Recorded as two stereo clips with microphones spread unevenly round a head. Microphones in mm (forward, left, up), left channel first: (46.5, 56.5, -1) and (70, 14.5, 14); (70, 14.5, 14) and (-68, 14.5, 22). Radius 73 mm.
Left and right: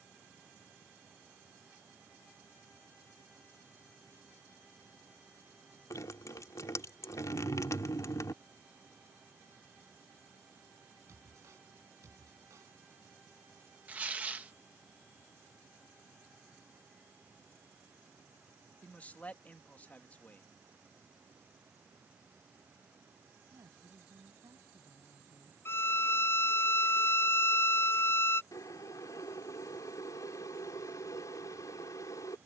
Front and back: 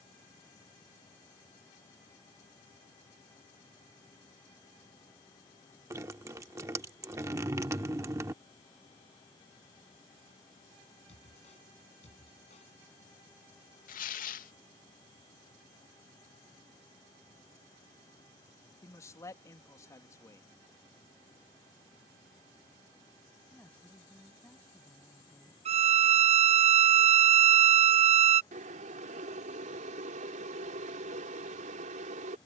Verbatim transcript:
We must let impulse have its way. Yes, it is very faster than I did.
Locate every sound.
5.9 s dripping: 115° left
11.1 s a man speaking: 50° right
13.9 s tearing paper: 5° left
18.8 s a man speaking: 65° left
23.5 s a woman speaking: 80° right
25.6 s a violin: 140° left
28.5 s boiling: 145° left